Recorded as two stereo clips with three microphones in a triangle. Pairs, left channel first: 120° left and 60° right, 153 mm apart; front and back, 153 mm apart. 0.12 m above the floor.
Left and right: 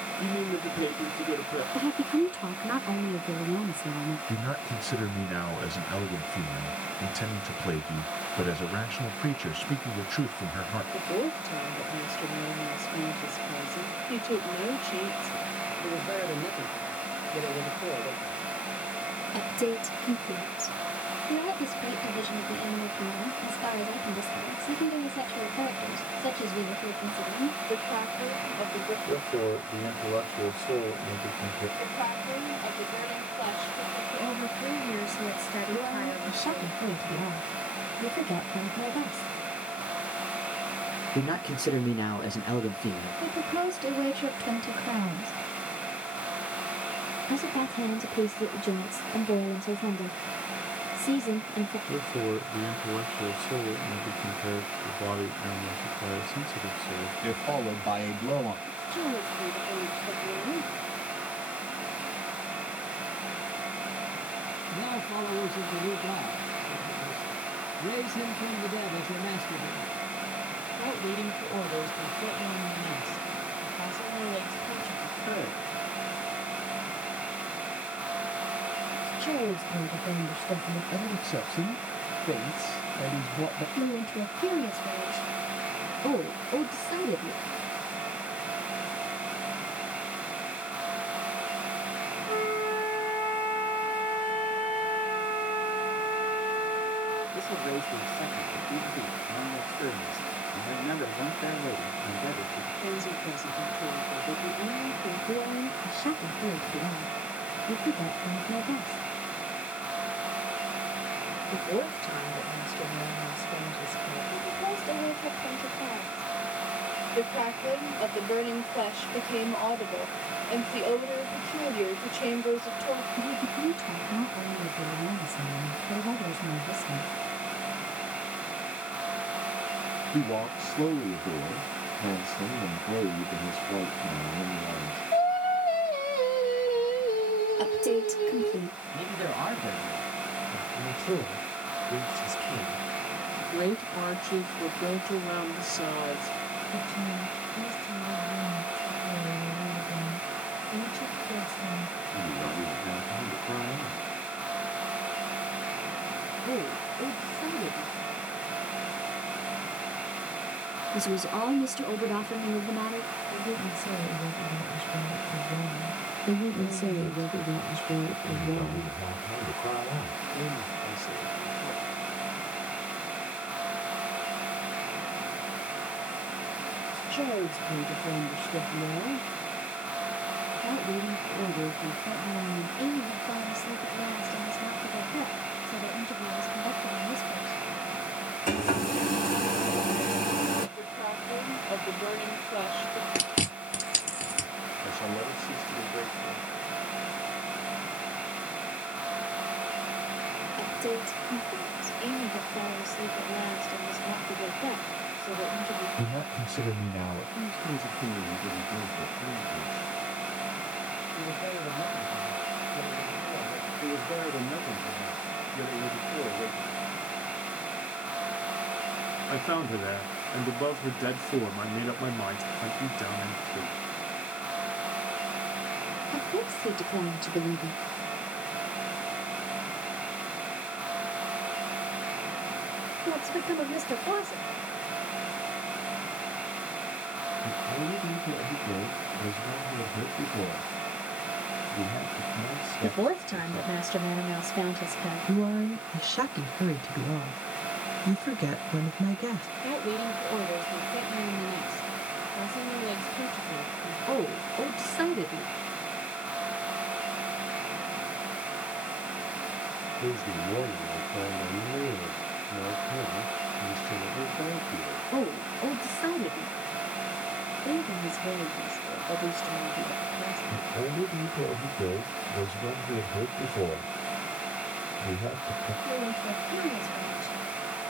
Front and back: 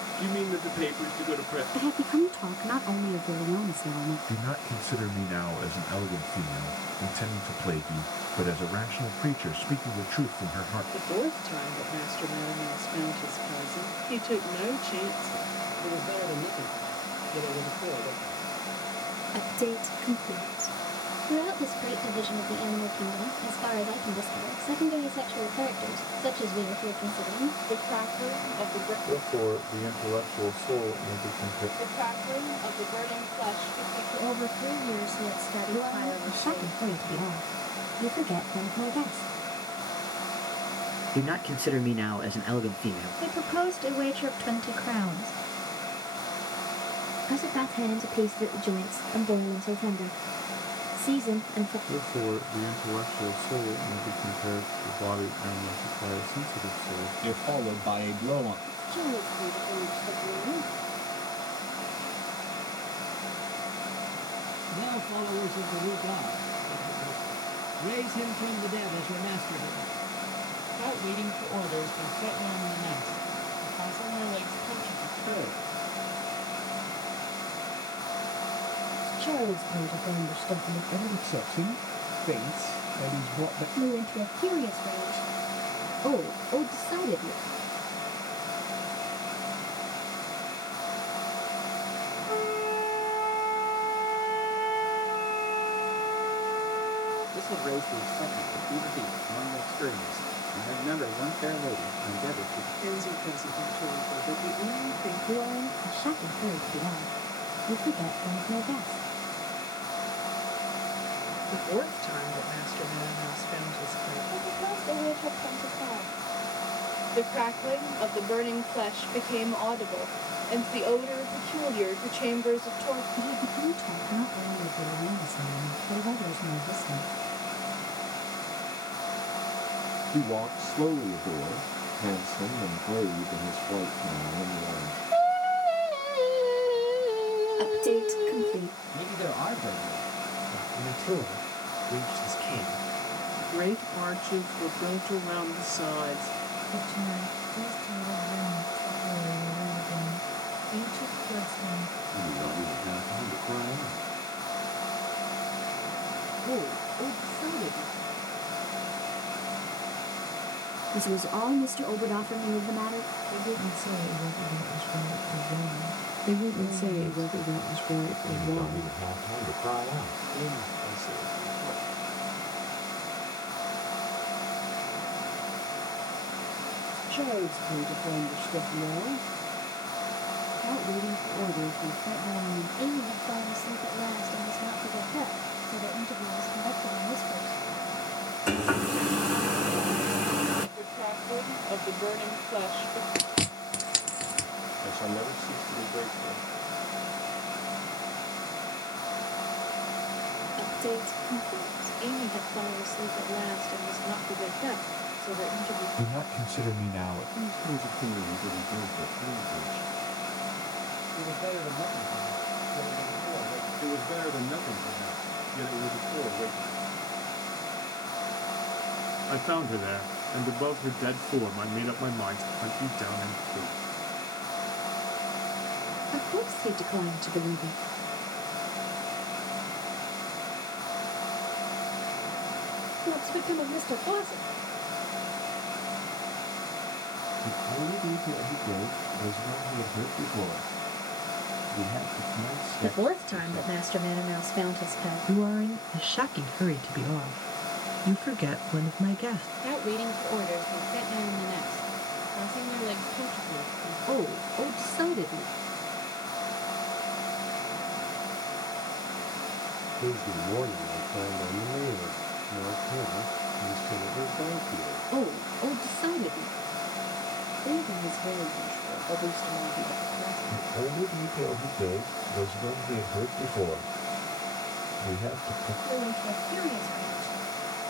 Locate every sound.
0.2 s a man speaking: 105° left, 1.2 m
1.7 s a woman speaking: 120° right, 1.1 m
4.3 s a man speaking: 35° left, 1.3 m
10.9 s a woman speaking: 90° left, 2.5 m
15.8 s a man speaking: 145° right, 2 m
19.3 s a woman speaking: 75° left, 2.5 m
21.3 s a woman speaking: 85° left, 5 m
27.7 s a woman speaking: 90° left, 3 m
29.1 s a man speaking: 70° left, 5 m
31.8 s a woman speaking: 80° left, 4 m
34.1 s a woman speaking: 60° left, 2.5 m
35.7 s a woman speaking: 75° left, 4 m
41.1 s a man speaking: 110° left, 1.4 m
43.2 s a woman speaking: 80° right, 1.2 m
47.3 s a woman speaking: 95° left, 1.5 m
51.9 s a man speaking: 140° right, 1.1 m
57.2 s a man speaking: 150° right, 2.5 m
58.7 s a woman speaking: straight behind, 1.6 m
64.7 s a man speaking: straight behind, 1.8 m
70.7 s a woman speaking: 85° left, 4 m
75.2 s a man speaking: 160° left, 1.5 m
78.9 s a woman speaking: 90° left, 3.5 m
80.9 s a man speaking: 175° left, 1.7 m
83.8 s a woman speaking: 105° left, 2.5 m
86.0 s a woman speaking: 65° left, 3 m
92.3 s a flute: 70° left, 3 m
97.3 s a man speaking: 85° left, 5 m
102.8 s a woman speaking: 90° left, 2.5 m
105.3 s a woman speaking: 85° left, 4 m
111.5 s a woman speaking: 85° left, 2.0 m
114.3 s a woman speaking: 80° left, 5 m
117.2 s a woman speaking: 90° left, 3 m
123.2 s a woman speaking: 120° right, 2 m
130.1 s a man speaking: 70° left, 3 m
135.1 s singing: 90° left, 1.5 m
137.6 s a woman speaking: 85° left, 2.5 m
138.9 s a man speaking: 5° left, 1.1 m
140.8 s a man speaking: 90° left, 2.5 m
143.5 s a woman speaking: 125° left, 1.3 m
146.7 s a woman speaking: 90° right, 1.9 m
152.1 s a man speaking: 175° right, 1.7 m
156.4 s a woman speaking: 65° left, 2.5 m
160.9 s a woman speaking: 140° right, 1.0 m
163.3 s a woman speaking: 160° left, 1.6 m
166.3 s a woman speaking: 105° left, 2.5 m
168.3 s a man speaking: 85° left, 3 m
170.3 s a man speaking: 80° left, 3.5 m
176.8 s a woman speaking: 75° left, 3.5 m
180.6 s a woman speaking: 70° left, 3.5 m
182.8 s a woman speaking: 65° left, 3.5 m
188.5 s a hair dryer: 95° left, 3.5 m
190.8 s a woman speaking: 85° left, 3.5 m
193.2 s chewing: 95° left, 2.5 m
194.8 s a man speaking: 80° left, 4.5 m
200.6 s a woman speaking: 135° right, 2 m
202.0 s a woman speaking: 95° left, 2.5 m
206.0 s a man speaking: 90° left, 4 m
207.3 s a man speaking: 175° left, 2 m
211.2 s a man speaking: 110° left, 2 m
213.8 s a man speaking: 75° left, 1.9 m
219.3 s a man speaking: 150° left, 1.2 m
226.1 s a woman speaking: 140° left, 1.9 m
233.1 s a woman speaking: 130° right, 1.8 m
237.4 s a man speaking: 100° left, 2.5 m
242.8 s a woman speaking: 120° right, 1.7 m
245.3 s a woman speaking: 100° right, 1.2 m
249.6 s a woman speaking: 80° left, 2.5 m
254.1 s a woman speaking: 145° right, 1.2 m
260.0 s a man speaking: 85° left, 4 m
265.1 s a woman speaking: straight behind, 1.2 m
267.6 s a woman speaking: 75° left, 2.5 m
270.5 s a man speaking: 90° left, 3.5 m
275.9 s a woman speaking: 60° left, 1.6 m